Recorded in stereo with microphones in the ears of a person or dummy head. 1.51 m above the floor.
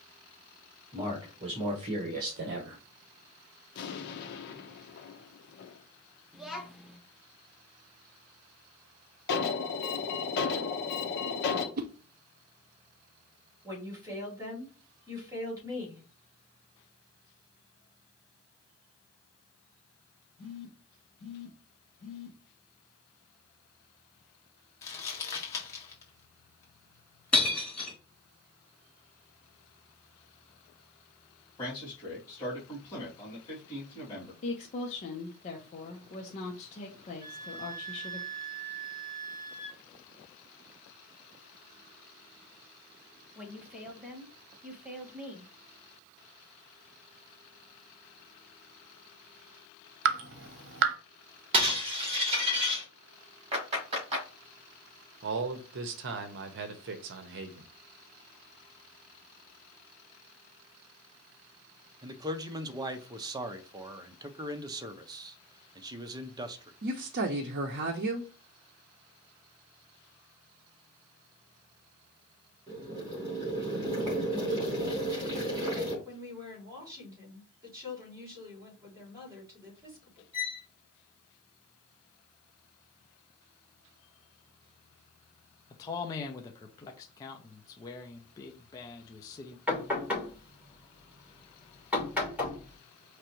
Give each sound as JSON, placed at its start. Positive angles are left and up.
{"t": 0.9, "sound": "a man speaking", "side_deg": -25, "distance_m": 1.9}
{"t": 3.8, "sound": "an explosion", "side_deg": 55, "distance_m": 1.1}
{"t": 6.3, "sound": "a child speaking", "side_deg": 0, "distance_m": 0.6}
{"t": 9.3, "sound": "an alarm", "side_deg": 60, "distance_m": 1.1}
{"t": 11.8, "sound": "a whoosh", "side_deg": -50, "distance_m": 0.6}
{"t": 13.6, "sound": "a woman speaking", "side_deg": -15, "distance_m": 3.0}
{"t": 20.4, "sound": "a phone buzzing", "side_deg": 0, "distance_m": 2.5}
{"t": 24.8, "sound": "crumpling", "side_deg": 20, "distance_m": 1.6}
{"t": 27.3, "sound": "breaking glass", "side_deg": 5, "distance_m": 3.0}
{"t": 31.6, "sound": "a man speaking", "side_deg": 20, "distance_m": 2.5}
{"t": 34.4, "sound": "a woman speaking", "side_deg": 35, "distance_m": 0.9}
{"t": 37.2, "sound": "a flute", "side_deg": -20, "distance_m": 2.0}
{"t": 43.4, "sound": "a woman speaking", "side_deg": -5, "distance_m": 1.4}
{"t": 50.0, "sound": "dripping", "side_deg": -60, "distance_m": 0.7}
{"t": 51.5, "sound": "breaking glass", "side_deg": -30, "distance_m": 3.5}
{"t": 53.5, "sound": "a clap", "side_deg": -30, "distance_m": 2.5}
{"t": 55.2, "sound": "a man speaking", "side_deg": -60, "distance_m": 0.8}
{"t": 62.0, "sound": "a man speaking", "side_deg": -25, "distance_m": 0.7}
{"t": 66.8, "sound": "a woman speaking", "side_deg": -45, "distance_m": 0.6}
{"t": 72.7, "sound": "boiling", "side_deg": -25, "distance_m": 4.0}
{"t": 76.0, "sound": "a woman speaking", "side_deg": -15, "distance_m": 3.5}
{"t": 80.3, "sound": "a violin", "side_deg": 40, "distance_m": 2.5}
{"t": 85.7, "sound": "a man speaking", "side_deg": 20, "distance_m": 0.7}
{"t": 89.7, "sound": "knocking", "side_deg": -10, "distance_m": 3.0}